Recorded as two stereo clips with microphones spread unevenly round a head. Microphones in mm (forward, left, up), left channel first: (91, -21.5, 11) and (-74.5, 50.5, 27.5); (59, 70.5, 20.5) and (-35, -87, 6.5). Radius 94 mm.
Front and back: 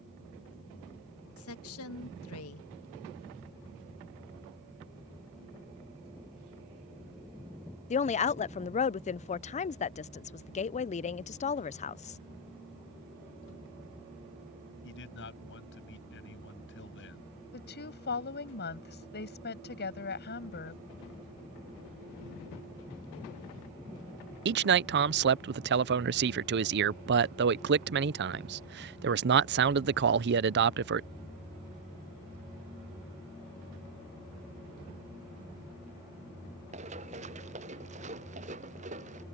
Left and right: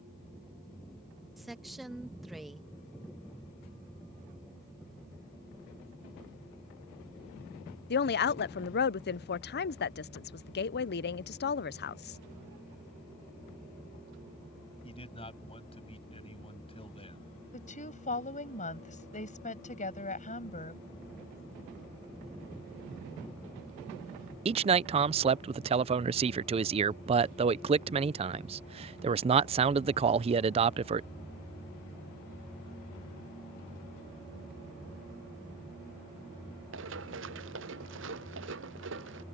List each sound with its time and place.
1.4 s a woman speaking: 30° right
7.9 s a woman speaking: 25° left
14.8 s a man speaking: straight ahead
17.5 s a woman speaking: 10° left
24.4 s a man speaking: 175° right
36.7 s running footsteps: 150° right